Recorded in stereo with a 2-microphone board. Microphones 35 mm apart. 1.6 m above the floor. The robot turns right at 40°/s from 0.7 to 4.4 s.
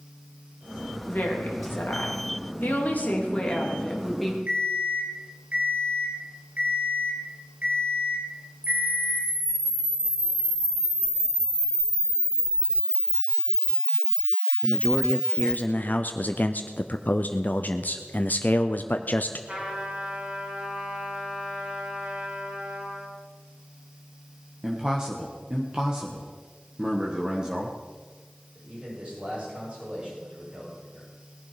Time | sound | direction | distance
1.1 | a woman speaking | 55° left | 3 m
4.5 | an alarm clock | 45° right (ahead or behind) | 3.5 m
8.6 | a camera shutter | 15° right (ahead or behind) | 1.9 m
14.6 | a man speaking | 50° left (ahead or behind) | 0.6 m
19.5 | a trumpet | 40° right (ahead or behind) | 2.5 m
24.6 | a man speaking | 25° right (ahead or behind) | 1.4 m
28.6 | a man speaking | 35° right (ahead or behind) | 8.5 m